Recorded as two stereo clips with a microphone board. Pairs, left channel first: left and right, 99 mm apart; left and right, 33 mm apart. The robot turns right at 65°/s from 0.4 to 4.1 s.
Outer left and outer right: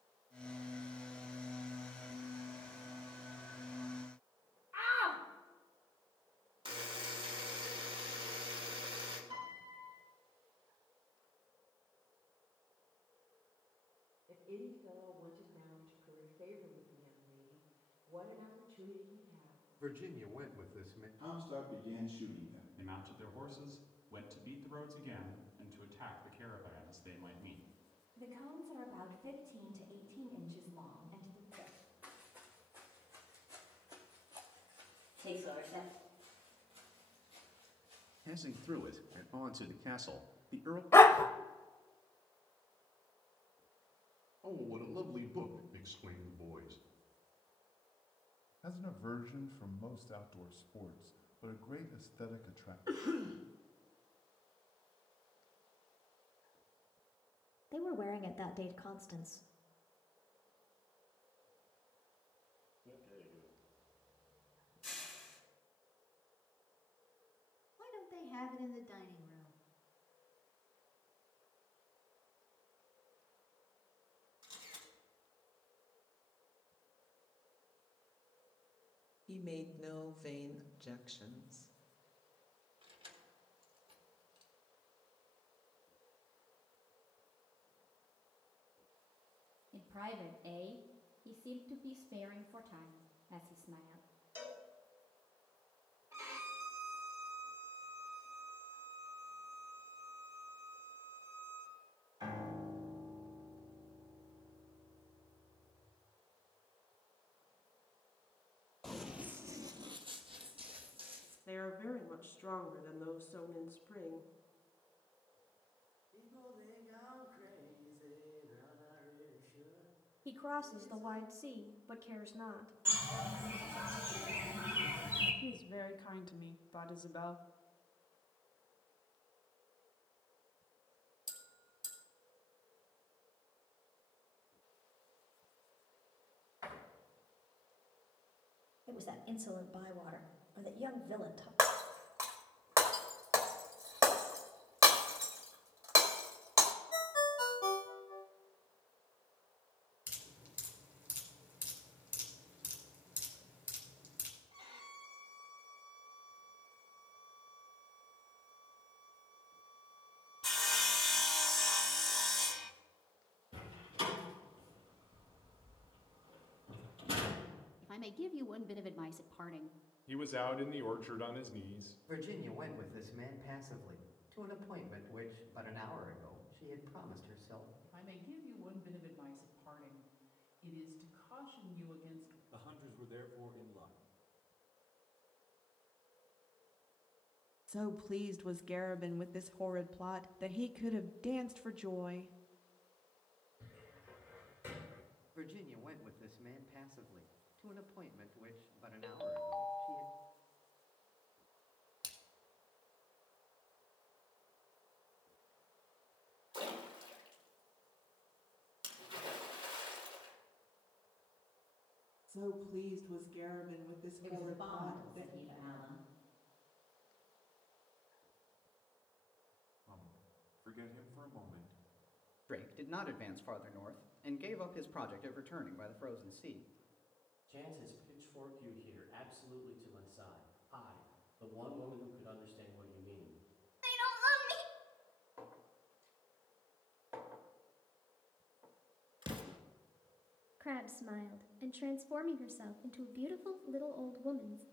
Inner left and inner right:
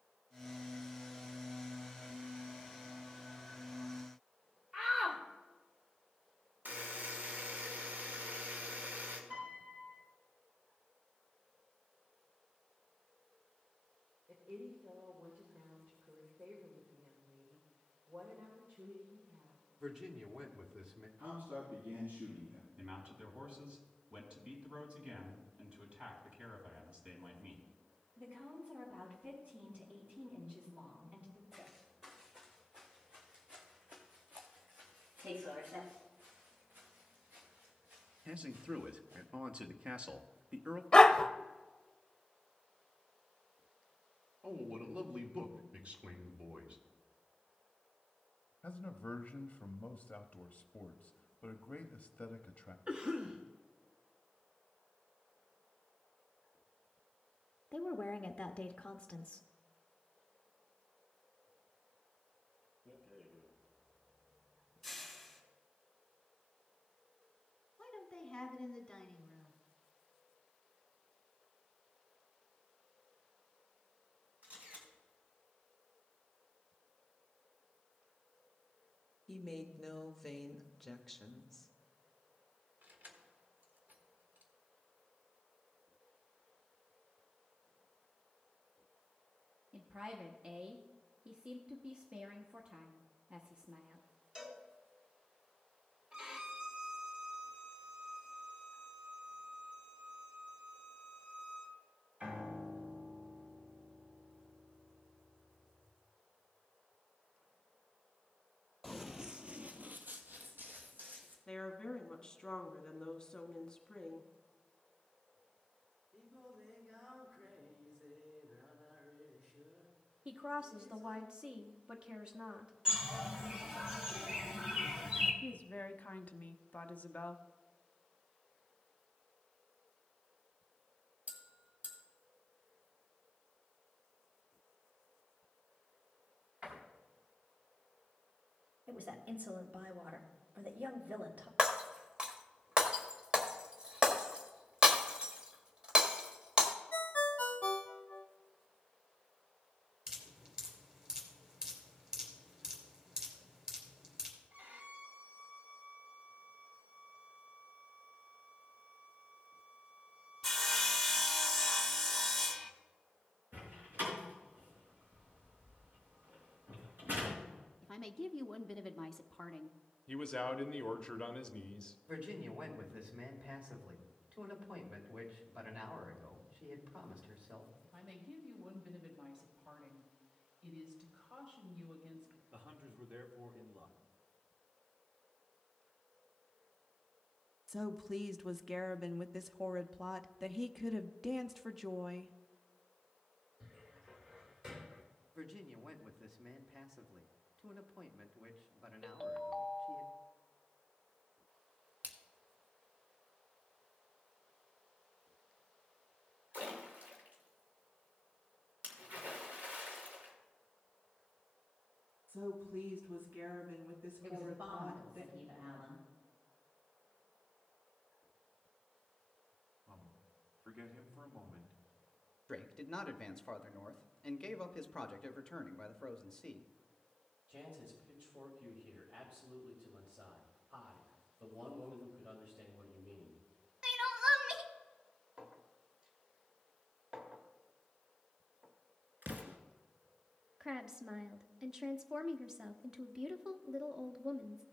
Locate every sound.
4.7 s a shout: 25° right (ahead or behind), 1.7 m
6.7 s a buzzer: 65° right (ahead or behind), 1.8 m
9.3 s a piano: 55° right (ahead or behind), 5 m
14.3 s a woman speaking: 65° right (ahead or behind), 2.5 m
19.8 s a man speaking: 20° right (ahead or behind), 1.7 m
21.2 s a man speaking: 65° right (ahead or behind), 5.5 m
22.8 s a man speaking: 35° right (ahead or behind), 4 m
28.2 s a woman speaking: 45° right (ahead or behind), 4 m
31.5 s footsteps: 10° right (ahead or behind), 3 m; by 39.2 s 85° right, 4.5 m
38.2 s a man speaking: 40° right (ahead or behind), 0.8 m
40.9 s a dog barking: 20° left (ahead or behind), 0.8 m
44.4 s a man speaking: 40° right (ahead or behind), 1.6 m
48.6 s a man speaking: 35° left (ahead or behind), 0.7 m
52.9 s a cough: 40° right (ahead or behind), 1.0 m
57.7 s a woman speaking: 25° left (ahead or behind), 0.5 m
62.9 s a rattle: 5° right (ahead or behind), 3.5 m
67.8 s a woman speaking: 15° left (ahead or behind), 1.9 m
74.4 s a camera shutter: 50° right (ahead or behind), 3.5 m
79.3 s a woman speaking: 5° left (ahead or behind), 1.0 m
82.8 s keys jangling: 65° right (ahead or behind), 1.4 m
89.7 s a woman speaking: 35° right (ahead or behind), 0.9 m
94.3 s a cowbell: 20° right (ahead or behind), 3 m
96.1 s a violin: 30° right (ahead or behind), 1.4 m
102.2 s a piano: 45° right (ahead or behind), 2 m
108.8 s running footsteps: centre (ahead or behind), 1.2 m; by 111.4 s 65° right (ahead or behind), 2.5 m
111.5 s a woman speaking: 20° left (ahead or behind), 1.2 m
116.1 s singing: 30° right (ahead or behind), 4 m
120.2 s a woman speaking: 30° right (ahead or behind), 1.2 m
122.8 s a bird: 25° right (ahead or behind), 1.9 m
125.4 s a woman speaking: 50° left (ahead or behind), 0.7 m
131.3 s a bell: 50° right (ahead or behind), 1.8 m
136.6 s a door slam: 35° right (ahead or behind), 4 m
138.9 s a woman speaking: 55° right (ahead or behind), 1.7 m
141.6 s breaking glass: 30° right (ahead or behind), 1.3 m
146.9 s a ringtone: 50° left (ahead or behind), 0.8 m
150.1 s dripping: 20° right (ahead or behind), 3 m
154.5 s a violin: 60° right (ahead or behind), 1.3 m
160.4 s sawing: centre (ahead or behind), 1.1 m
163.5 s a door slam: 70° right (ahead or behind), 5 m
167.8 s a woman speaking: 5° left (ahead or behind), 0.6 m
170.1 s a man speaking: 20° left (ahead or behind), 0.9 m
172.1 s a man speaking: 35° right (ahead or behind), 2.5 m
177.8 s a woman speaking: 20° right (ahead or behind), 3.5 m
182.5 s a man speaking: 45° right (ahead or behind), 1.4 m
187.7 s a woman speaking: 10° right (ahead or behind), 0.5 m
193.6 s a cupboard door: 20° right (ahead or behind), 2.5 m
195.3 s a man speaking: 10° right (ahead or behind), 0.9 m
199.0 s a ringtone: 5° left (ahead or behind), 0.7 m
202.0 s a splash: 50° right (ahead or behind), 1.2 m
206.5 s a splash: 60° right (ahead or behind), 2 m
212.3 s a woman speaking: 80° right, 4.5 m
214.2 s a woman speaking: 80° right, 2.5 m
219.9 s a man speaking: 40° right (ahead or behind), 1.8 m
222.5 s a man speaking: 15° left (ahead or behind), 0.8 m
227.5 s a man speaking: 45° right (ahead or behind), 2.5 m
233.8 s crying: 25° right (ahead or behind), 1.0 m
235.4 s a clink: 25° right (ahead or behind), 1.2 m
239.2 s an explosion: 60° right (ahead or behind), 1.4 m
240.6 s a woman speaking: 20° right (ahead or behind), 0.8 m